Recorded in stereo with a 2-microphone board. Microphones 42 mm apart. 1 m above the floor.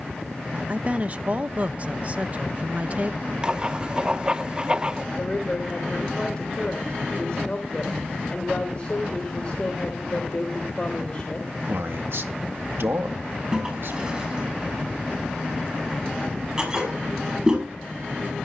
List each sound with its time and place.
0.7 s a woman speaking: 35° right (ahead or behind), 0.8 m
3.4 s writing: 20° right (ahead or behind), 0.6 m
5.2 s a woman speaking: 25° left (ahead or behind), 4 m
11.7 s a man speaking: 65° right (ahead or behind), 1.8 m
13.5 s a toilet flushing: 20° right (ahead or behind), 6 m